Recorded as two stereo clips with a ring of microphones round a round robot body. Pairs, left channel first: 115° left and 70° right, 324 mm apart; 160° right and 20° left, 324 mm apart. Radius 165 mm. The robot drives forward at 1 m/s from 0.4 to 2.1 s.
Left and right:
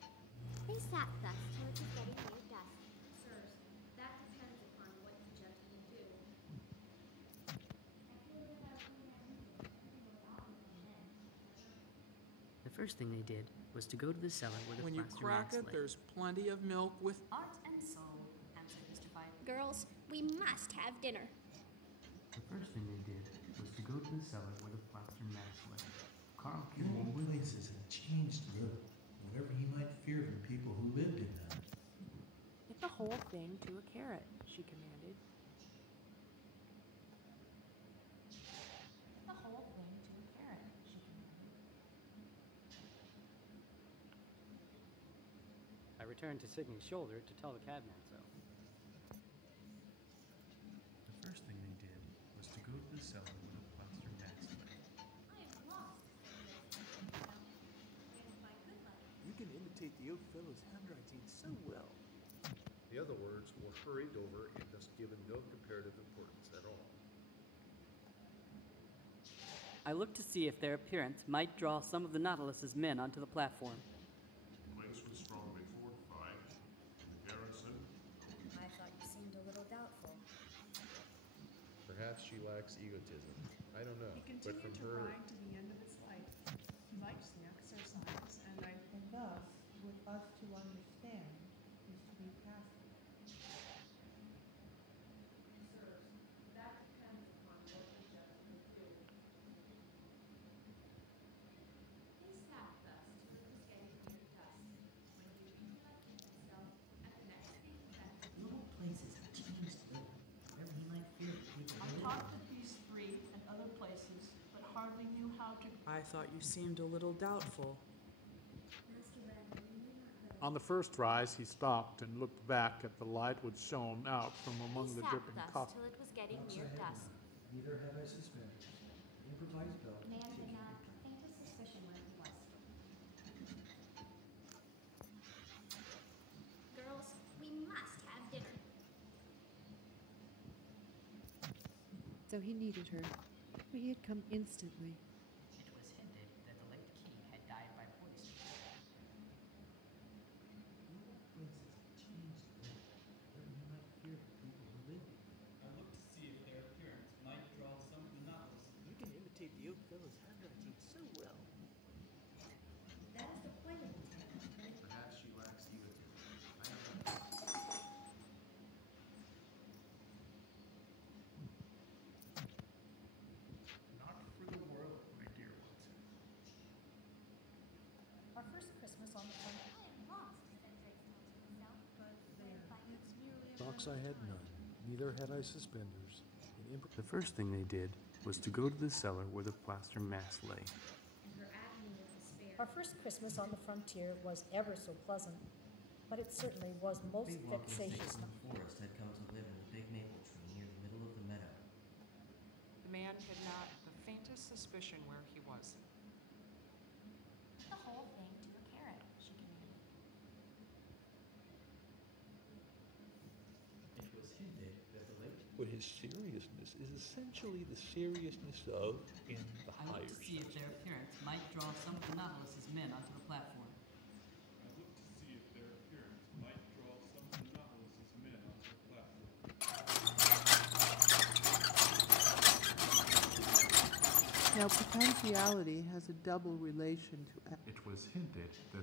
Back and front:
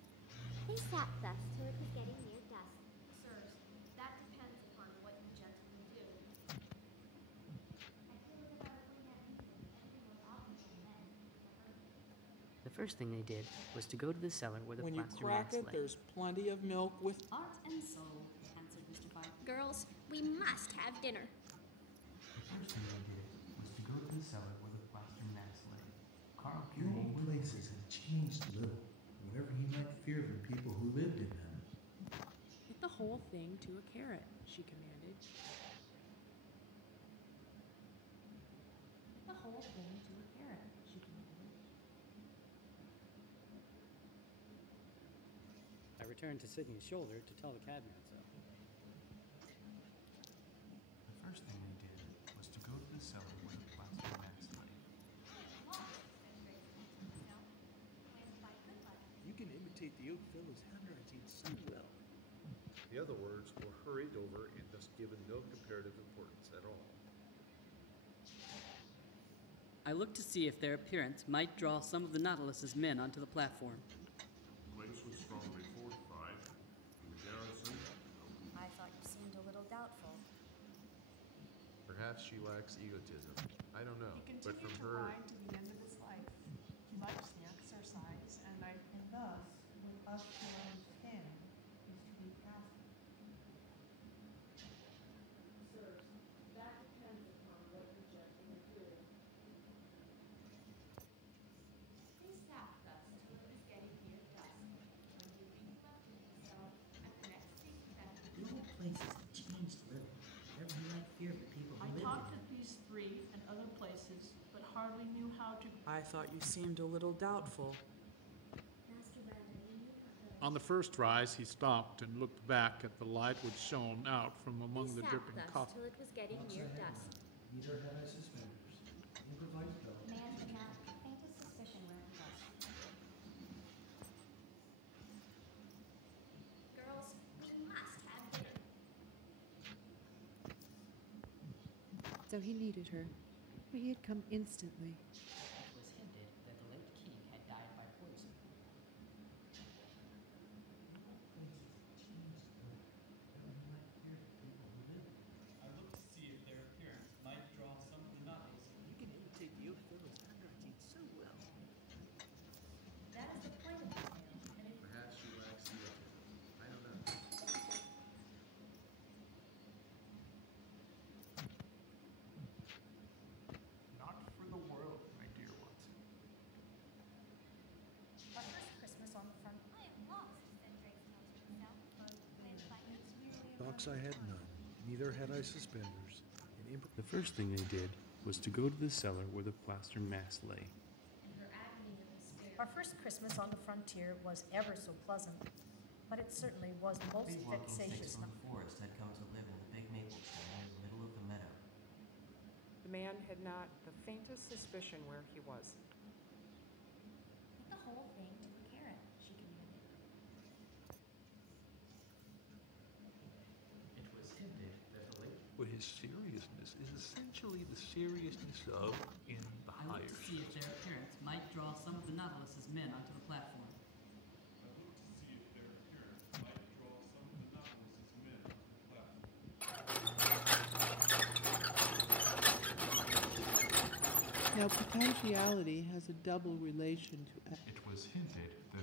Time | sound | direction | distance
0.7 | a woman speaking | 60° left | 0.9 m
3.1 | a woman speaking | 50° left | 5.5 m
8.1 | a woman speaking | 5° left | 6 m
12.7 | a man speaking | 110° left | 0.8 m
14.8 | a woman speaking | 95° right | 0.9 m
17.3 | a woman speaking | 85° right | 4 m
19.4 | a woman speaking | 120° right | 1.1 m
22.4 | a man speaking | 160° right | 3 m
26.8 | a man speaking | 145° left | 7.5 m
32.7 | a woman speaking | 145° right | 0.8 m
39.1 | a woman speaking | 85° right | 3.5 m
46.0 | a man speaking | 150° right | 0.8 m
51.1 | a man speaking | 130° right | 2.5 m
55.3 | a woman speaking | 135° right | 5 m
59.2 | a man speaking | 175° right | 1.5 m
62.9 | a man speaking | 65° left | 2 m
69.8 | a man speaking | 145° right | 0.8 m
74.6 | a man speaking | 120° left | 6.5 m
78.5 | a woman speaking | 50° left | 2.5 m
81.9 | a man speaking | 5° right | 1.5 m
84.1 | a woman speaking | 50° left | 4 m
88.9 | a woman speaking | 140° right | 3 m
95.6 | a woman speaking | 125° left | 7 m
102.2 | a woman speaking | 15° right | 8 m
108.4 | a man speaking | 30° right | 7.5 m
111.8 | a woman speaking | 30° right | 4.5 m
115.9 | a woman speaking | 65° left | 1.3 m
118.9 | a woman speaking | 10° right | 9 m
120.4 | a man speaking | 35° left | 0.9 m
124.8 | a woman speaking | 145° left | 1.5 m
126.3 | a man speaking | 160° left | 9.5 m
130.0 | a woman speaking | 20° right | 3.5 m
136.7 | a woman speaking | 160° right | 7 m
142.3 | a woman speaking | 20° right | 0.8 m
145.6 | a man speaking | 50° right | 5 m
150.9 | a man speaking | 160° right | 6 m
155.6 | a man speaking | 50° left | 10 m
158.8 | a man speaking | 20° left | 1.7 m
163.1 | a woman speaking | 45° left | 8 m
164.8 | a man speaking | 80° left | 5.5 m
167.1 | a doorbell | 40° left | 1.6 m
173.9 | a man speaking | 10° right | 4.5 m
178.3 | a woman speaking | 170° right | 3 m
179.7 | a woman speaking | 30° left | 5 m
182.0 | a woman speaking | 165° left | 3.5 m
183.6 | a man speaking | 50° left | 0.9 m
187.0 | a man speaking | 175° right | 0.7 m
191.2 | a woman speaking | 175° left | 8.5 m
192.6 | a woman speaking | 175° right | 2 m
197.3 | a man speaking | 50° left | 4 m
202.8 | a woman speaking | 75° right | 1.8 m
207.6 | a woman speaking | 135° left | 3.5 m
213.9 | a man speaking | straight ahead | 7.5 m
215.6 | a man speaking | 135° right | 1.4 m
219.8 | a man speaking | 110° right | 3 m
224.6 | a man speaking | 175° left | 9.5 m
229.6 | cutlery clinking | 115° left | 0.6 m
234.5 | a woman speaking | straight behind | 0.7 m
237.7 | a man speaking | 150° right | 4 m